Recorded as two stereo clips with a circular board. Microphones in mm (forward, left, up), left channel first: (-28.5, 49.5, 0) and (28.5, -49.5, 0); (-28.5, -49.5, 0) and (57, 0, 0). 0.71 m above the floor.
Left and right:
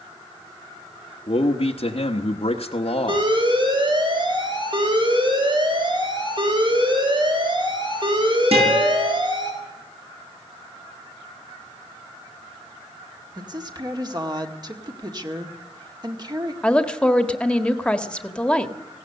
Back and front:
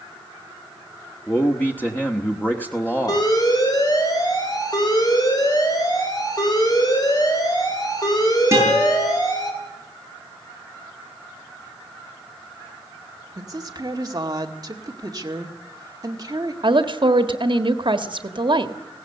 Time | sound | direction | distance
1.3 | a man speaking | 140° left | 1.4 m
3.1 | an alarm | 105° right | 4.5 m
8.5 | a guitar | 30° right | 9.5 m
13.3 | a woman speaking | 15° right | 2 m
16.6 | a woman speaking | 40° left | 1.6 m